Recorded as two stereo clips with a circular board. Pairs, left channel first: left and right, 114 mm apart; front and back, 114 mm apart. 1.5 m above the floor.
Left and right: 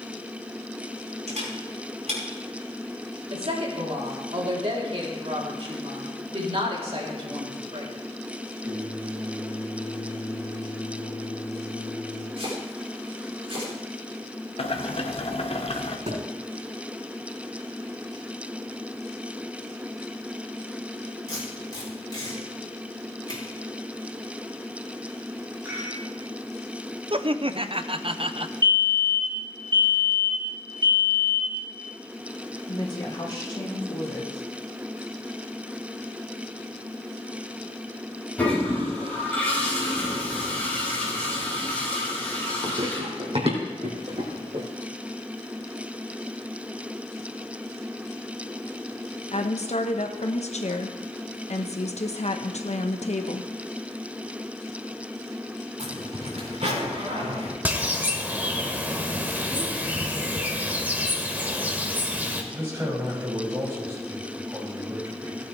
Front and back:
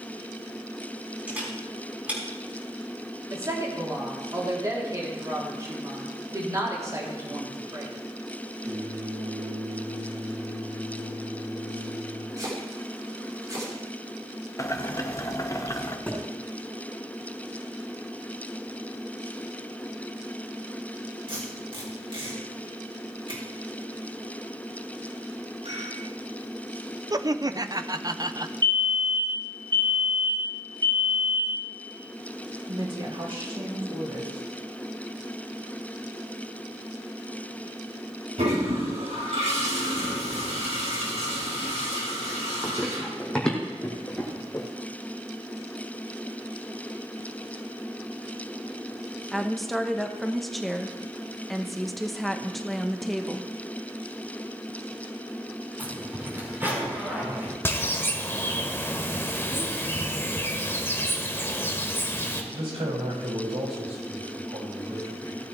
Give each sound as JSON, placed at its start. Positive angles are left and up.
{"t": 1.3, "sound": "a camera shutter", "azimuth_deg": -105, "distance_m": 5.5}
{"t": 3.3, "sound": "a woman speaking", "azimuth_deg": -120, "distance_m": 3.5}
{"t": 8.6, "sound": "singing", "azimuth_deg": -150, "distance_m": 3.0}
{"t": 12.4, "sound": "chopping", "azimuth_deg": -125, "distance_m": 4.5}
{"t": 14.6, "sound": "boiling", "azimuth_deg": 60, "distance_m": 1.0}
{"t": 16.1, "sound": "a thud", "azimuth_deg": -80, "distance_m": 6.0}
{"t": 21.3, "sound": "tape being pulled", "azimuth_deg": 145, "distance_m": 4.0}
{"t": 25.6, "sound": "a rattle", "azimuth_deg": -165, "distance_m": 4.0}
{"t": 27.1, "sound": "laughter", "azimuth_deg": -125, "distance_m": 0.6}
{"t": 28.6, "sound": "a fire alarm", "azimuth_deg": -135, "distance_m": 6.5}
{"t": 32.7, "sound": "a woman speaking", "azimuth_deg": 140, "distance_m": 3.5}
{"t": 38.4, "sound": "a toilet flushing", "azimuth_deg": 165, "distance_m": 4.5}
{"t": 42.6, "sound": "running footsteps", "azimuth_deg": -85, "distance_m": 2.5}
{"t": 49.3, "sound": "a woman speaking", "azimuth_deg": 90, "distance_m": 1.1}
{"t": 55.8, "sound": "a zipper", "azimuth_deg": -110, "distance_m": 4.5}
{"t": 57.6, "sound": "a bird", "azimuth_deg": -35, "distance_m": 1.3}
{"t": 62.5, "sound": "a man speaking", "azimuth_deg": -160, "distance_m": 6.5}